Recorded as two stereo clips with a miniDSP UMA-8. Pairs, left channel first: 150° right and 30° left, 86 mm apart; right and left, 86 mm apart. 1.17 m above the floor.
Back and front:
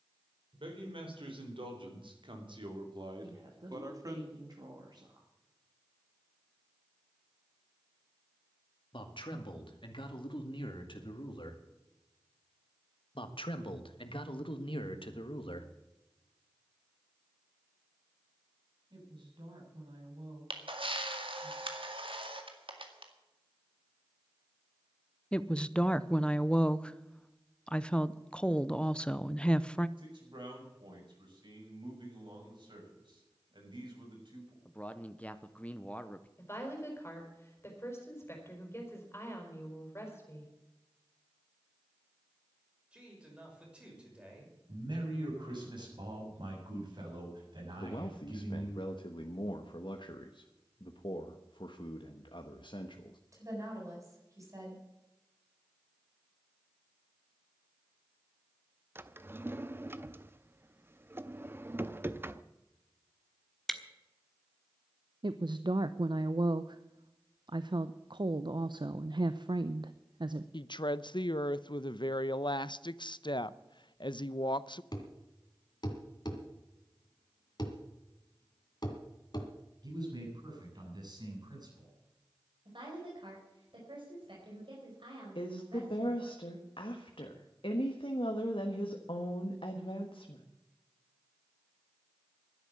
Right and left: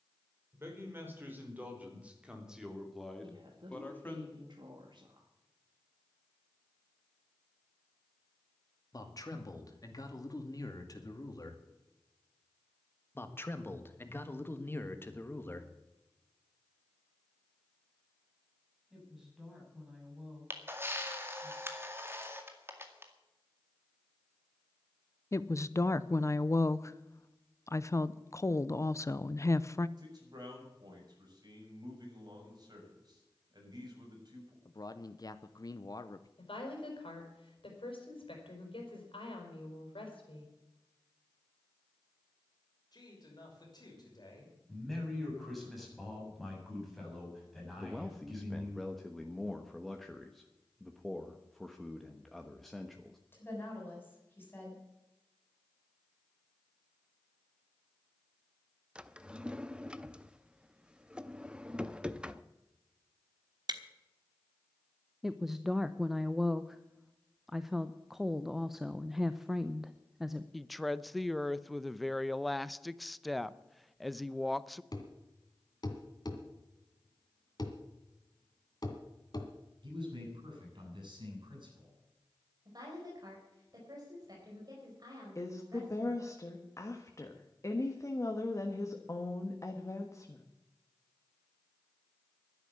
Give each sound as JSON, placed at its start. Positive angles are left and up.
{"t": 0.5, "sound": "a man speaking", "azimuth_deg": 30, "distance_m": 4.5}
{"t": 3.2, "sound": "a woman speaking", "azimuth_deg": 65, "distance_m": 2.0}
{"t": 8.9, "sound": "a man speaking", "azimuth_deg": -135, "distance_m": 2.0}
{"t": 13.2, "sound": "a man speaking", "azimuth_deg": -150, "distance_m": 1.6}
{"t": 18.9, "sound": "a woman speaking", "azimuth_deg": 5, "distance_m": 7.0}
{"t": 20.5, "sound": "a camera shutter", "azimuth_deg": 30, "distance_m": 2.0}
{"t": 25.3, "sound": "a woman speaking", "azimuth_deg": -80, "distance_m": 0.6}
{"t": 30.0, "sound": "a man speaking", "azimuth_deg": 50, "distance_m": 6.5}
{"t": 34.6, "sound": "a man speaking", "azimuth_deg": -85, "distance_m": 0.7}
{"t": 36.4, "sound": "a woman speaking", "azimuth_deg": -90, "distance_m": 5.0}
{"t": 42.9, "sound": "a man speaking", "azimuth_deg": -50, "distance_m": 6.0}
{"t": 44.7, "sound": "a man speaking", "azimuth_deg": 0, "distance_m": 7.0}
{"t": 47.8, "sound": "a man speaking", "azimuth_deg": -175, "distance_m": 1.1}
{"t": 53.3, "sound": "a woman speaking", "azimuth_deg": -20, "distance_m": 7.0}
{"t": 59.0, "sound": "a drawer", "azimuth_deg": 30, "distance_m": 0.6}
{"t": 63.7, "sound": "chewing", "azimuth_deg": 120, "distance_m": 1.3}
{"t": 65.2, "sound": "a woman speaking", "azimuth_deg": 5, "distance_m": 0.6}
{"t": 70.5, "sound": "a woman speaking", "azimuth_deg": 180, "distance_m": 0.6}
{"t": 74.9, "sound": "a thud", "azimuth_deg": -120, "distance_m": 2.0}
{"t": 79.8, "sound": "a man speaking", "azimuth_deg": 65, "distance_m": 7.5}
{"t": 82.7, "sound": "a woman speaking", "azimuth_deg": 50, "distance_m": 4.5}
{"t": 85.3, "sound": "a woman speaking", "azimuth_deg": -140, "distance_m": 1.4}